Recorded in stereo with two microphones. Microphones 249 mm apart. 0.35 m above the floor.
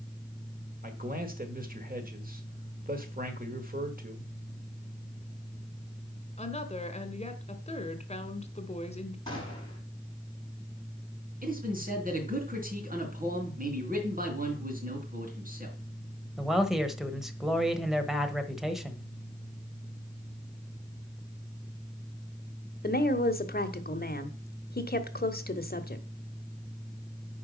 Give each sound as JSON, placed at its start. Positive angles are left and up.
{"t": 0.8, "sound": "a man speaking", "side_deg": -35, "distance_m": 1.6}
{"t": 6.4, "sound": "a woman speaking", "side_deg": 25, "distance_m": 1.4}
{"t": 9.3, "sound": "a gunshot", "side_deg": 20, "distance_m": 6.0}
{"t": 11.4, "sound": "a man speaking", "side_deg": -35, "distance_m": 3.0}
{"t": 16.4, "sound": "a man speaking", "side_deg": 0, "distance_m": 1.3}
{"t": 22.8, "sound": "a woman speaking", "side_deg": 40, "distance_m": 1.2}